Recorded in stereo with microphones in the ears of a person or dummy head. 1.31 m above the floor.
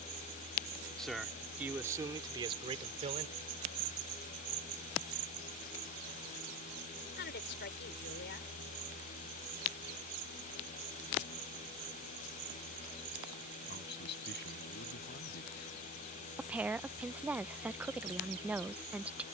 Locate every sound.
1.0 s a man speaking: 5° left (ahead or behind); by 3.3 s 35° right (ahead or behind)
7.2 s a woman speaking: 55° left (ahead or behind)
13.7 s a man speaking: 60° left (ahead or behind)
16.4 s a woman speaking: 5° right (ahead or behind)